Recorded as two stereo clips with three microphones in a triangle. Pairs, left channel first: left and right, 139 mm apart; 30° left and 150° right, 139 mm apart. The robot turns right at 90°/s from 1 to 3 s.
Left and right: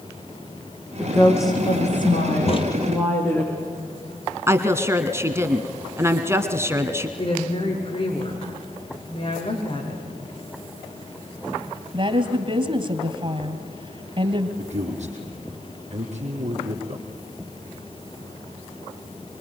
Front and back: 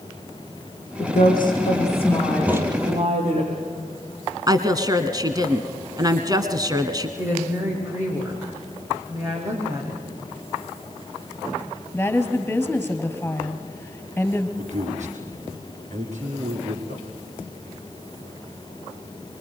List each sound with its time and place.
1.0 s a woman speaking: 15° right, 6 m; by 3.5 s 165° left, 6 m
2.5 s a crack: 130° left, 2 m; by 2.8 s 155° left, 2 m
4.5 s a woman speaking: 135° right, 1.3 m
7.2 s a woman speaking: 140° left, 6 m
11.9 s a woman speaking: 45° right, 2.5 m
14.6 s a man speaking: 125° right, 4.5 m